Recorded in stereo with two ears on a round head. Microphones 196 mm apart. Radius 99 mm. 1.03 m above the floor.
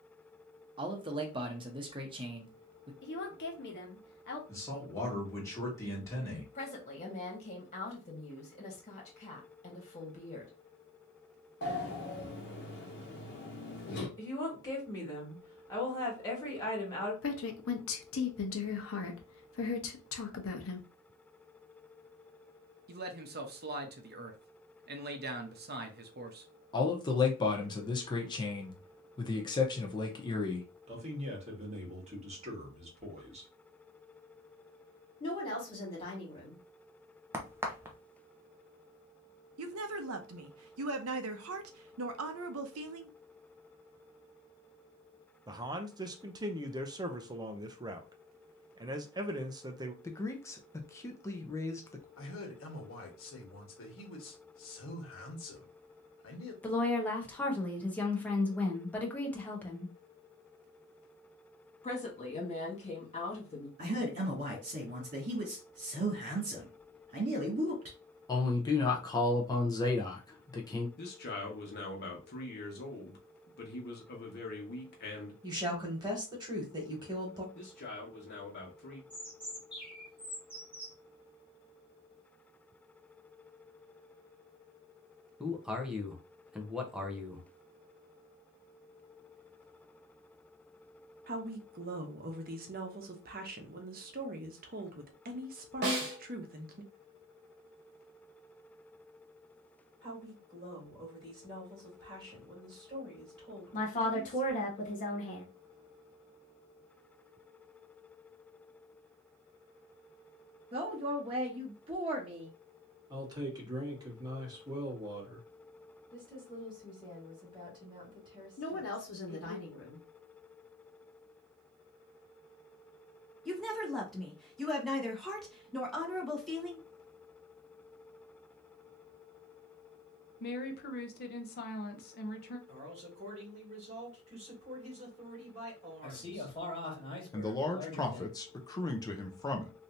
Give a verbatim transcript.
All of the lake bottoms of this great chain. He won't give me them. I'll... The salt water would short the antennae. Presently, a man came out of the mews in a Scotch cap and a full beard. If you won't give me them, I will have every item out of... Frederick went too deep into her heart for her to talk about him. He let himself slide to the earth and lay down beside his horse. All of the lake bottoms of this great chain, with the exception of Lake Erie, nothing yet had been able to disturb his poise. No one else was in the dining room. You've never loved me. You have neither heart nor honorable feeling. The Hans discontinued their service along this route, and as evidence that they... The Greeks acutely raised the... I heard Emma White say once that he was so handsome. I knew... The lawyer laughed heartily at his young friend's whim, but agreed to help him. Presently, a man came out of the... I heard Emma White say once that he was so handsome. I nearly whooped. Only do not call upon Zadok, the king. This child was now about three years old, but he was of a very weak and... You shall confess the truth that you killed... This child was now about three... Who are you, and what are you? How we glow over these novels of passion when the story is told with any spark of truth and... How we glow over these novels of passion when the story is told... My father tore it up with his own hand. Go your way, you bore me. I'll take a drink of nice well water. Just as little Suzanne was about to mount the terrace... No one else was in the dining room. You've never loved me. You have neither heart nor honorable feeling. Mary perused it in silence and returned. Charles accordingly resolved to support his authority by arms. I see afar off an iceberg. And the large profits accruing to him from it.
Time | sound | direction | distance
0.8 | a man speaking | 25° right (ahead or behind) | 0.7 m
3.0 | a woman speaking | 55° left (ahead or behind) | 1.1 m
4.5 | a man speaking | 15° left (ahead or behind) | 1.7 m
6.5 | a woman speaking | 35° left (ahead or behind) | 1.6 m
11.6 | a sliding door | 55° left (ahead or behind) | 1.3 m
14.2 | a woman speaking | 15° left (ahead or behind) | 1.9 m
17.2 | a woman speaking | 65° left (ahead or behind) | 0.8 m
22.9 | a man speaking | 50° right (ahead or behind) | 0.7 m
26.7 | a man speaking | 20° left (ahead or behind) | 0.8 m
30.9 | a man speaking | 30° right (ahead or behind) | 1.5 m
35.2 | a woman speaking | 25° left (ahead or behind) | 2 m
37.3 | a crack | 10° right (ahead or behind) | 0.7 m
39.6 | a woman speaking | 70° right (ahead or behind) | 0.5 m
45.5 | a man speaking | 20° right (ahead or behind) | 0.5 m
50.0 | a man speaking | 15° left (ahead or behind) | 0.5 m
52.2 | a man speaking | 65° left (ahead or behind) | 1.3 m
56.6 | a woman speaking | 10° left (ahead or behind) | 1.0 m
61.8 | a woman speaking | 30° left (ahead or behind) | 1.8 m
63.8 | a man speaking | 40° right (ahead or behind) | 2 m
68.3 | a man speaking | 20° left (ahead or behind) | 0.7 m
71.0 | a man speaking | 50° left (ahead or behind) | 1.2 m
75.4 | a woman speaking | 20° right (ahead or behind) | 1.2 m
77.5 | a man speaking | 50° left (ahead or behind) | 1.3 m
79.1 | a bird | 5° right (ahead or behind) | 1.6 m
85.4 | a man speaking | 5° right (ahead or behind) | 0.7 m
91.3 | a woman speaking | 45° right (ahead or behind) | 0.7 m
95.8 | a snare drum | 55° right (ahead or behind) | 1.2 m
100.0 | a woman speaking | 25° right (ahead or behind) | 1.9 m
103.7 | a woman speaking | 40° left (ahead or behind) | 0.9 m
110.7 | a woman speaking | 25° right (ahead or behind) | 0.7 m
113.1 | a man speaking | 20° right (ahead or behind) | 1.4 m
116.1 | a woman speaking | 25° right (ahead or behind) | 1.9 m
118.6 | a woman speaking | 65° left (ahead or behind) | 1.2 m
123.5 | a woman speaking | centre (ahead or behind) | 1.2 m
130.4 | a woman speaking | 50° left (ahead or behind) | 0.7 m
132.7 | a man speaking | 30° right (ahead or behind) | 1.8 m
136.0 | a man speaking | 25° left (ahead or behind) | 1.8 m
137.3 | a man speaking | 20° left (ahead or behind) | 0.7 m